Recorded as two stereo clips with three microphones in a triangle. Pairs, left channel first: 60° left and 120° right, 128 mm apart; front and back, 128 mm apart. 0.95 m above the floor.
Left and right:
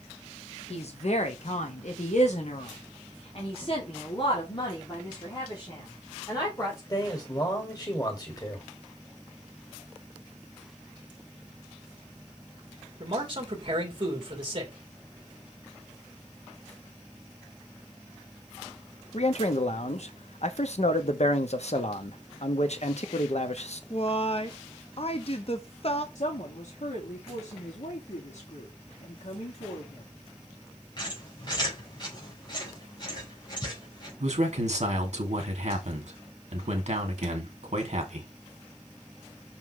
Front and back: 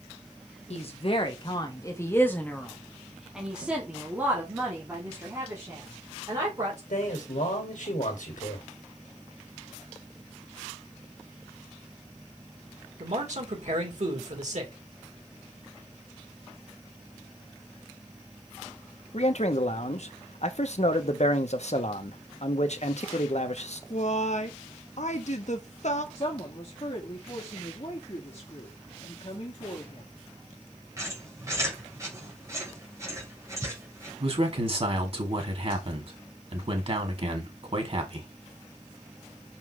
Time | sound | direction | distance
0.7 | a woman speaking | 30° left | 1.4 m
6.9 | a man speaking | straight ahead | 2 m
13.0 | a man speaking | 165° right | 2.5 m
19.1 | a man speaking | 30° left | 0.9 m
23.9 | a woman speaking | 20° left | 1.0 m
26.1 | a woman speaking | 45° left | 1.9 m
31.0 | a squeak | 115° left | 3.5 m
34.2 | a man speaking | 140° right | 2 m